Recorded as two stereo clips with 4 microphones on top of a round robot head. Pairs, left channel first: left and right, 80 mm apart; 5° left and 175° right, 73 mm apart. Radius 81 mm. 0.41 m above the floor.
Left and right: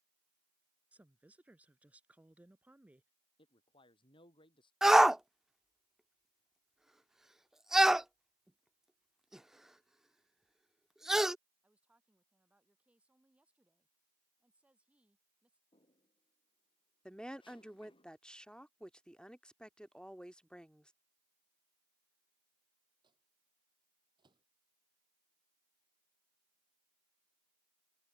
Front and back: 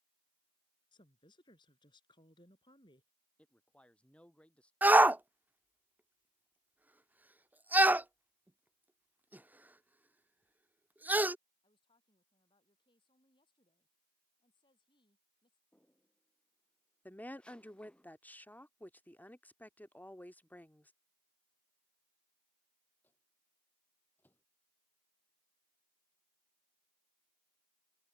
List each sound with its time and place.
0.9 s a woman speaking: 20° right
3.4 s a man speaking: 80° left
4.8 s a shout: 165° right
11.6 s a woman speaking: 15° right
15.7 s footsteps: 75° left; by 18.1 s 80° left
17.1 s a woman speaking: 25° left
23.0 s a microwave: 65° right